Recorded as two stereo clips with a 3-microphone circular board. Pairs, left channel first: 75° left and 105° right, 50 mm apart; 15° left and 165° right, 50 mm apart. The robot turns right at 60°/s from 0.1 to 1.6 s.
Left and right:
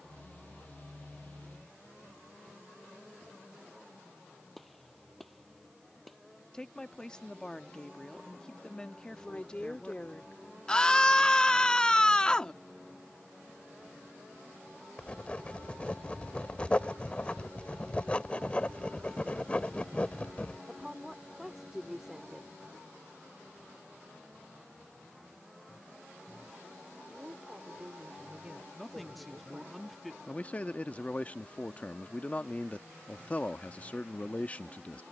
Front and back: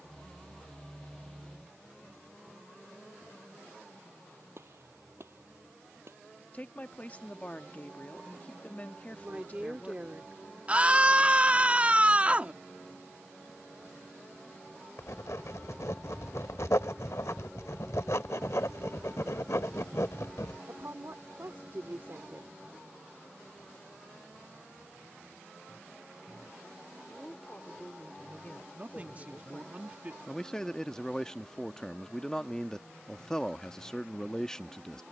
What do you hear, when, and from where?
4.6 s a gunshot: 160° left
6.5 s a woman speaking: 15° left
9.2 s a woman speaking: 135° left
10.7 s a scream: 145° left
15.0 s writing: 10° left
20.7 s a woman speaking: 170° left
27.1 s a woman speaking: 40° right
28.8 s a man speaking: 165° left
30.3 s a man speaking: 80° left